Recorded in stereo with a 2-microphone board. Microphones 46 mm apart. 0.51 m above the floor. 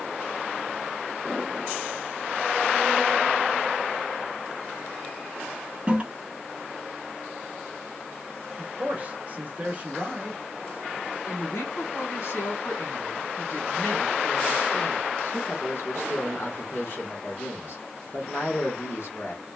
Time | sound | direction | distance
5.9 | a toilet flushing | 25° right (ahead or behind) | 0.6 m
8.6 | a man speaking | 35° right (ahead or behind) | 1.0 m
11.3 | a woman speaking | 60° left (ahead or behind) | 1.5 m
15.3 | a man speaking | 55° left (ahead or behind) | 1.6 m